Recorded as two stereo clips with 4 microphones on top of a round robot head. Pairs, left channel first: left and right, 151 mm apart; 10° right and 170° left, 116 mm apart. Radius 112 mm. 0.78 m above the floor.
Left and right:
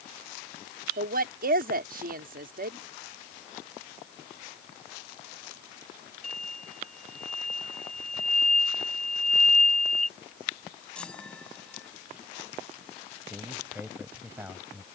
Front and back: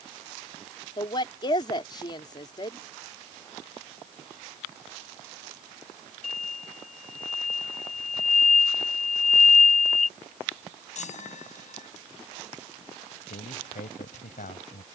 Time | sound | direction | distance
1.0 | a woman speaking | 65° right | ?
6.2 | an explosion | straight ahead | ?
10.9 | a chime | 5° left | ?
13.3 | a man speaking | 10° right | ?